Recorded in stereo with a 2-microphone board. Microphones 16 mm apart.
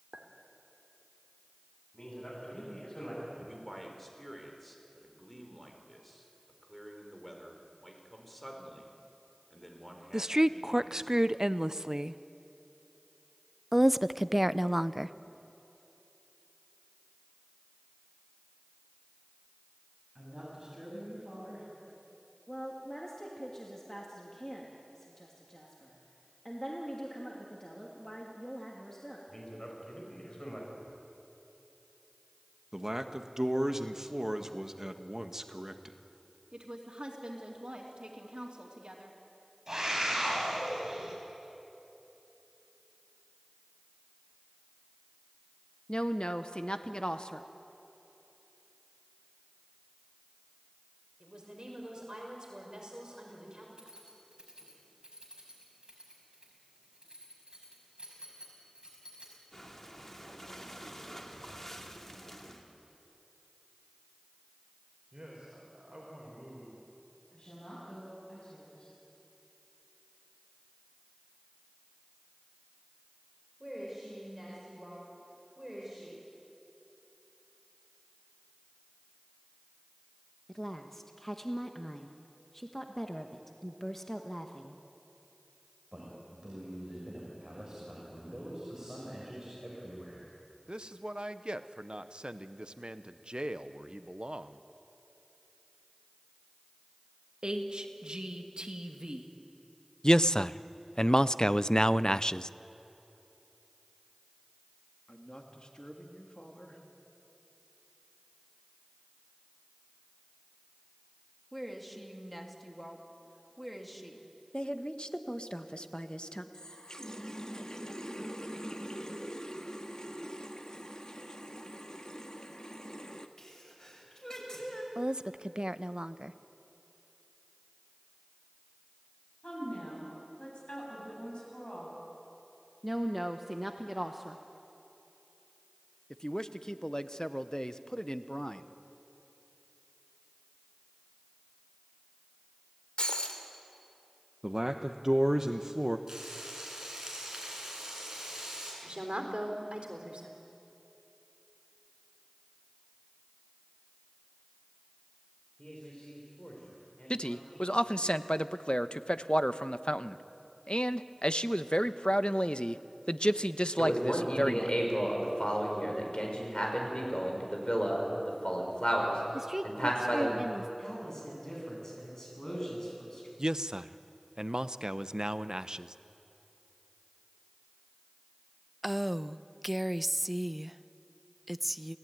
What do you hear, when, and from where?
0.1 s a clink: 55° right (ahead or behind), 3 m
1.9 s a man speaking: 50° left (ahead or behind), 10 m
3.4 s a man speaking: centre (ahead or behind), 4 m
10.1 s a woman speaking: 30° right (ahead or behind), 0.6 m
13.7 s a woman speaking: 15° right (ahead or behind), 0.6 m
20.1 s a man speaking: 40° right (ahead or behind), 7.5 m
22.5 s a woman speaking: 30° left (ahead or behind), 2.5 m
29.3 s a man speaking: 40° left (ahead or behind), 5.5 m
32.7 s a man speaking: 30° right (ahead or behind), 1.4 m
36.5 s a woman speaking: 70° right (ahead or behind), 2.5 m
39.7 s a scream: 30° right (ahead or behind), 8 m
45.9 s a woman speaking: 60° left (ahead or behind), 0.9 m
51.2 s a woman speaking: 55° right (ahead or behind), 6.5 m
53.8 s keys jangling: 60° right (ahead or behind), 5.5 m
59.5 s breathing: 25° left (ahead or behind), 2.5 m
65.1 s a man speaking: 65° right (ahead or behind), 5 m
67.3 s a woman speaking: 75° left (ahead or behind), 7.5 m
73.6 s a woman speaking: 20° right (ahead or behind), 5 m
80.5 s a woman speaking: 10° left (ahead or behind), 1.1 m
85.9 s a man speaking: 40° right (ahead or behind), 6 m
90.7 s a man speaking: 60° right (ahead or behind), 0.9 m
97.4 s a woman speaking: 65° right (ahead or behind), 2.0 m
100.0 s a man speaking: 45° left (ahead or behind), 0.5 m
105.1 s a man speaking: 60° left (ahead or behind), 2.5 m
111.5 s a woman speaking: 5° right (ahead or behind), 2.5 m
114.5 s a woman speaking: 75° left (ahead or behind), 1.3 m
116.5 s a running tap: 35° left (ahead or behind), 1.2 m
123.4 s a sneeze: 40° left (ahead or behind), 6.5 m
125.0 s a woman speaking: 65° right (ahead or behind), 0.7 m
129.4 s a woman speaking: 85° left, 9.5 m
132.8 s a woman speaking: 10° right (ahead or behind), 1.0 m
136.1 s a man speaking: 45° left (ahead or behind), 0.9 m
143.0 s breaking glass: 70° left (ahead or behind), 2.5 m
144.4 s a man speaking: 30° right (ahead or behind), 0.8 m
146.1 s frying: 40° right (ahead or behind), 7 m
148.8 s a woman speaking: 85° right, 3.5 m
155.6 s a man speaking: 70° left (ahead or behind), 4 m
157.1 s a man speaking: 75° left (ahead or behind), 0.8 m
163.8 s a man speaking: 65° left (ahead or behind), 5.5 m
169.3 s a woman speaking: 15° right (ahead or behind), 0.7 m
170.8 s a man speaking: 25° left (ahead or behind), 9.5 m
173.4 s a man speaking: 40° right (ahead or behind), 0.7 m
178.8 s a woman speaking: 10° right (ahead or behind), 0.6 m